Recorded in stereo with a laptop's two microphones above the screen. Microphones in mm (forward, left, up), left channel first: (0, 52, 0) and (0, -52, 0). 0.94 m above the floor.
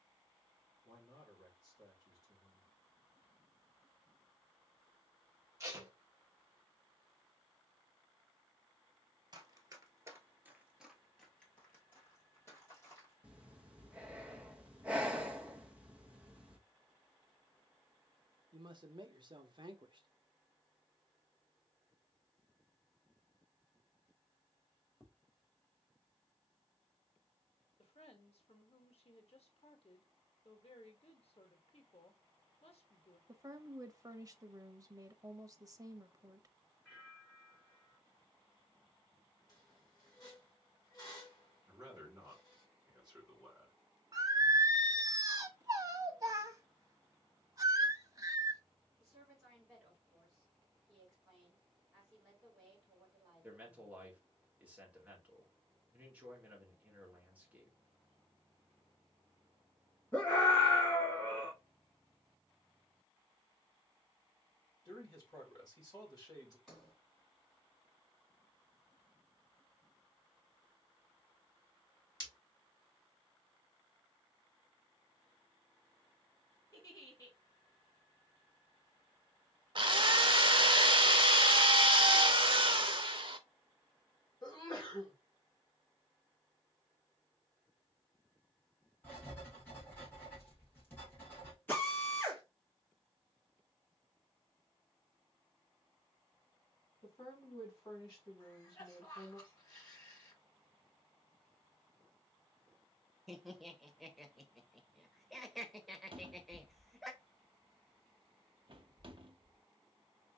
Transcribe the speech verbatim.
Why not erect statues to him? You must admit yourself vanquished. The friends from whom she had just parted, though very good sort of people, must be good. The firm who had furnished the rooms made almost the same report. I'd rather not, answered the lad. The servants are in bed, of course, he explained, as he led the way toward the library. Their mental life is sentimental, an enjoyment of an inner landscape. During his progress, he saw the shades. The firm who had furnished the rooms made almost...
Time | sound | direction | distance
0.8 | a man speaking | 35° left (ahead or behind) | 2 m
5.6 | tape being pulled | 30° right (ahead or behind) | 0.9 m
9.3 | running footsteps | 40° right (ahead or behind) | 1.2 m
13.2 | breathing | 10° right (ahead or behind) | 0.6 m
18.5 | a man speaking | 45° right (ahead or behind) | 0.8 m
25.0 | tapping | 25° left (ahead or behind) | 0.7 m
27.8 | a woman speaking | 70° left (ahead or behind) | 1.1 m
33.3 | a woman speaking | 35° right (ahead or behind) | 0.6 m
36.9 | a bell | 10° left (ahead or behind) | 2.5 m
39.5 | a squeak | 35° left (ahead or behind) | 2.5 m
41.7 | a man speaking | 5° right (ahead or behind) | 1.8 m
44.1 | singing | 35° right (ahead or behind) | 0.7 m
49.0 | a woman speaking | 5° left (ahead or behind) | 2.5 m
53.4 | a man speaking | 15° right (ahead or behind) | 1.3 m
60.1 | a scream | 20° left (ahead or behind) | 1.8 m
64.8 | a man speaking | 40° left (ahead or behind) | 1.7 m
66.7 | a sliding door | 5° left (ahead or behind) | 2 m
72.2 | breaking glass | 35° left (ahead or behind) | 2.5 m
76.7 | a giggle | 30° left (ahead or behind) | 1.1 m
79.8 | a drill | 50° right (ahead or behind) | 0.6 m
84.4 | a sneeze | 40° left (ahead or behind) | 1.4 m
89.0 | writing | 20° left (ahead or behind) | 1.9 m
91.7 | a drill | 20° left (ahead or behind) | 1.9 m
97.0 | a woman speaking | 35° left (ahead or behind) | 2 m
98.4 | a cough | 35° left (ahead or behind) | 2 m
103.3 | laughter | centre (ahead or behind) | 0.8 m
106.1 | a cupboard door | 50° right (ahead or behind) | 0.5 m